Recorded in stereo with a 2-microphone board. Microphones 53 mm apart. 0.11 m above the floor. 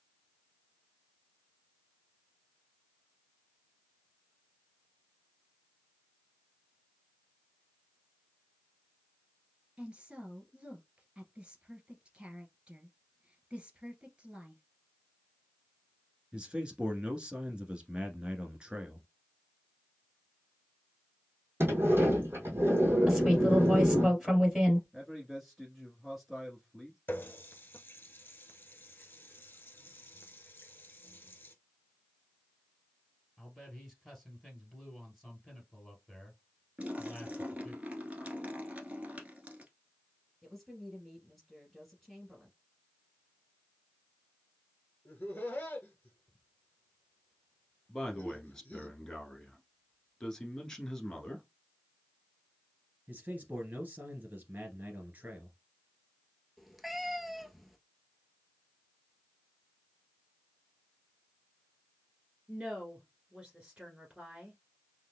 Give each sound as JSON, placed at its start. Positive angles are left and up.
{"t": 9.8, "sound": "a woman speaking", "side_deg": -20, "distance_m": 1.7}
{"t": 16.3, "sound": "a man speaking", "side_deg": -20, "distance_m": 1.1}
{"t": 21.6, "sound": "a sliding door", "side_deg": -45, "distance_m": 1.3}
{"t": 23.1, "sound": "a woman speaking", "side_deg": -10, "distance_m": 2.5}
{"t": 24.9, "sound": "a man speaking", "side_deg": -5, "distance_m": 1.1}
{"t": 27.1, "sound": "a running tap", "side_deg": 40, "distance_m": 0.9}
{"t": 33.4, "sound": "a man speaking", "side_deg": 5, "distance_m": 2.5}
{"t": 36.8, "sound": "a splash", "side_deg": -30, "distance_m": 1.1}
{"t": 40.4, "sound": "a woman speaking", "side_deg": 0, "distance_m": 2.5}
{"t": 45.0, "sound": "laughter", "side_deg": 30, "distance_m": 1.2}
{"t": 47.9, "sound": "a man speaking", "side_deg": 10, "distance_m": 1.2}
{"t": 53.1, "sound": "a man speaking", "side_deg": -35, "distance_m": 1.8}
{"t": 56.6, "sound": "a cat meowing", "side_deg": -5, "distance_m": 0.7}
{"t": 62.5, "sound": "a woman speaking", "side_deg": -20, "distance_m": 1.3}